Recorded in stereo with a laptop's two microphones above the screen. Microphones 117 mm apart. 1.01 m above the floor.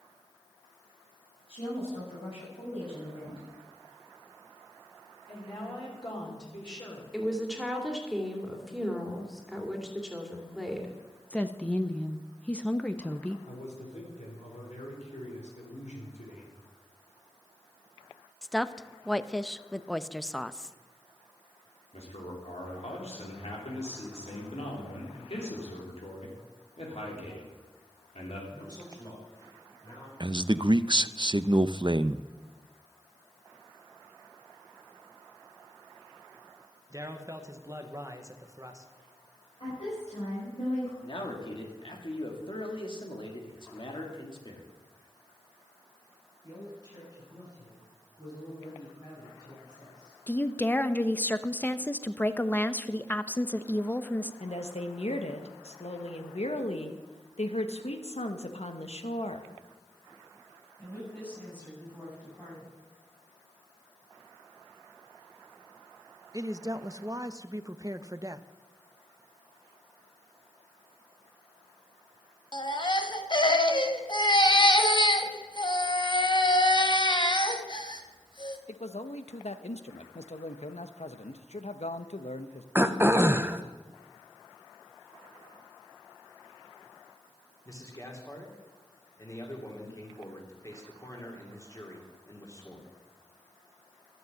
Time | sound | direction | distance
1.5 | a woman speaking | 55° left (ahead or behind) | 7 m
5.3 | a woman speaking | 40° left (ahead or behind) | 3.5 m
7.1 | a woman speaking | 5° right (ahead or behind) | 2.5 m
11.3 | a woman speaking | 10° left (ahead or behind) | 0.6 m
13.5 | a man speaking | 80° left | 4 m
18.4 | a woman speaking | 5° left (ahead or behind) | 0.6 m
21.9 | a man speaking | 60° left (ahead or behind) | 3.5 m
28.5 | a man speaking | 35° left (ahead or behind) | 4.5 m
30.2 | a man speaking | 45° right (ahead or behind) | 0.5 m
36.9 | a man speaking | 25° right (ahead or behind) | 1.1 m
39.6 | a woman speaking | 55° left (ahead or behind) | 5.5 m
41.0 | a man speaking | 45° left (ahead or behind) | 1.7 m
46.4 | a man speaking | 35° left (ahead or behind) | 6 m
50.3 | a woman speaking | 15° left (ahead or behind) | 0.8 m
54.4 | a woman speaking | 60° left (ahead or behind) | 1.3 m
60.8 | a woman speaking | 15° left (ahead or behind) | 8.5 m
66.3 | a woman speaking | 30° right (ahead or behind) | 0.7 m
72.5 | a baby crying | 40° left (ahead or behind) | 0.8 m
78.7 | a man speaking | 70° left (ahead or behind) | 0.8 m
82.8 | throat clearing | 20° right (ahead or behind) | 0.8 m
87.7 | a man speaking | 30° left (ahead or behind) | 3 m